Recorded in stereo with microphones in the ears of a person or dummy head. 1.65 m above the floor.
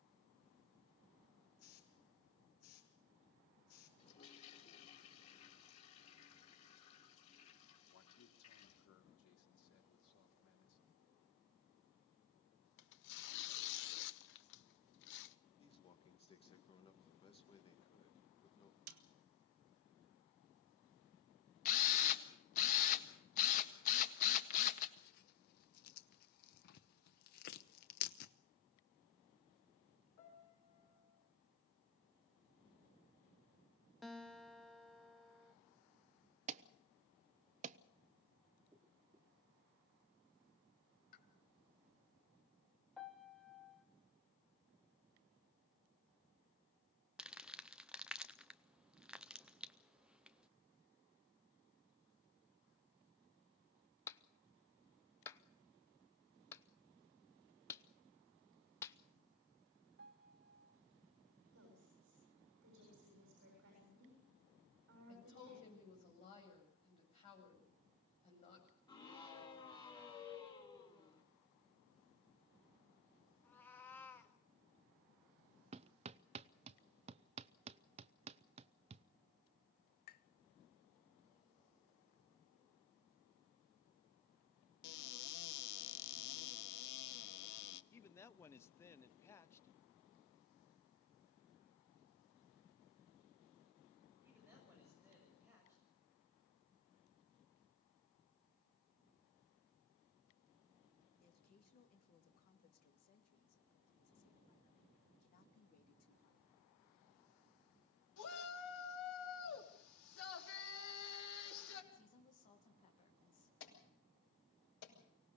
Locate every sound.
1.6 s a hiss: 70° left (ahead or behind), 5 m
4.0 s a toilet flushing: 40° left (ahead or behind), 3 m
7.9 s a man speaking: 70° left (ahead or behind), 3.5 m
12.6 s tearing paper: 70° left (ahead or behind), 0.8 m
15.6 s a man speaking: 25° left (ahead or behind), 2 m
18.9 s a snare drum: 75° right (ahead or behind), 1.6 m
21.6 s a drill: 50° left (ahead or behind), 1.5 m
25.0 s tearing paper: 55° left (ahead or behind), 0.9 m
30.2 s a piano: 55° left (ahead or behind), 5.5 m
34.0 s a guitar: 5° right (ahead or behind), 1.1 m
36.5 s an alarm: 35° right (ahead or behind), 0.7 m
38.7 s a dropped coin: 20° right (ahead or behind), 1.8 m
41.1 s a pop: 55° left (ahead or behind), 2.5 m
43.0 s a piano: 5° right (ahead or behind), 1.9 m
47.2 s crumpling: 5° right (ahead or behind), 0.6 m
54.1 s a clap: 20° left (ahead or behind), 0.8 m
60.0 s a piano: 55° right (ahead or behind), 1.3 m
61.5 s a woman speaking: 70° right (ahead or behind), 7 m
65.1 s a woman speaking: 30° left (ahead or behind), 8 m
68.9 s a scream: 20° left (ahead or behind), 3 m
73.4 s a cat meowing: 10° left (ahead or behind), 1.6 m
75.7 s hammering: 30° right (ahead or behind), 0.5 m
80.1 s tapping: 45° left (ahead or behind), 0.7 m
84.8 s a cupboard door: 65° left (ahead or behind), 0.9 m
87.9 s a man speaking: 20° left (ahead or behind), 0.7 m
94.2 s a man speaking: 15° right (ahead or behind), 7 m
101.2 s a woman speaking: 45° left (ahead or behind), 2 m
108.2 s a shout: 90° left, 4 m
111.9 s a woman speaking: 35° left (ahead or behind), 2 m
113.6 s an alarm: 75° left (ahead or behind), 5.5 m